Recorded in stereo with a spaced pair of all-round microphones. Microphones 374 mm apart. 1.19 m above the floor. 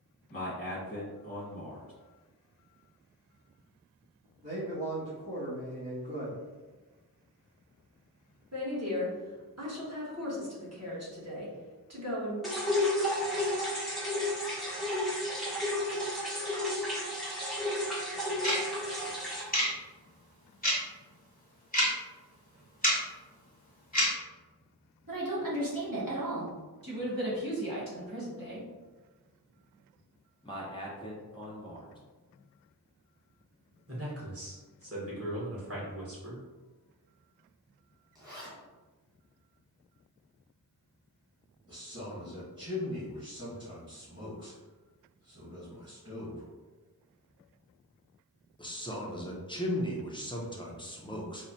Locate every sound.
0.3 s a man speaking: 15° left (ahead or behind), 1.2 m
4.4 s a man speaking: 35° right (ahead or behind), 1.8 m
8.5 s a woman speaking: 40° right (ahead or behind), 1.2 m
12.4 s dripping: centre (ahead or behind), 0.9 m
18.4 s ticking: 20° left (ahead or behind), 1.0 m
25.1 s a woman speaking: 60° right (ahead or behind), 1.2 m
26.8 s a woman speaking: 70° right (ahead or behind), 1.3 m
30.4 s a man speaking: 15° left (ahead or behind), 0.7 m
33.9 s a man speaking: 40° right (ahead or behind), 1.3 m
38.1 s a zipper: 10° right (ahead or behind), 1.2 m
41.7 s a man speaking: 30° right (ahead or behind), 1.5 m
48.6 s a man speaking: 15° left (ahead or behind), 0.6 m